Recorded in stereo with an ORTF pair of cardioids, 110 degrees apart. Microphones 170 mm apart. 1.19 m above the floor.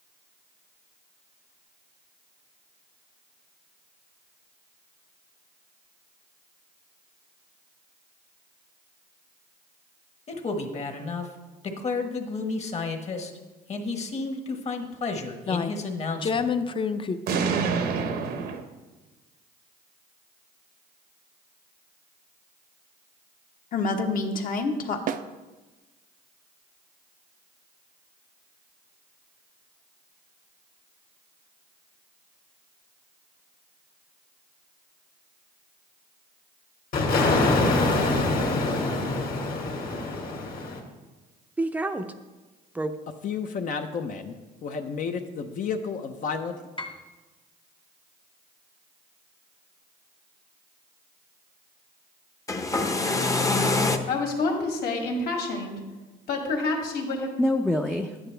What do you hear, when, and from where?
10.3 s a man speaking: 40° left, 1.4 m
15.5 s a woman speaking: 30° left, 0.6 m
17.3 s an explosion: 65° right, 0.9 m
23.7 s a woman speaking: 55° left, 1.2 m
25.1 s a snare drum: 50° right, 0.5 m
36.9 s an explosion: 60° left, 2.0 m
41.6 s a woman speaking: 10° right, 0.6 m
43.1 s a man speaking: 50° left, 0.7 m
46.8 s a piano: 30° left, 1.0 m
52.5 s a hair dryer: 20° left, 0.8 m
54.1 s a woman speaking: 70° left, 2 m
57.4 s a woman speaking: 5° left, 0.5 m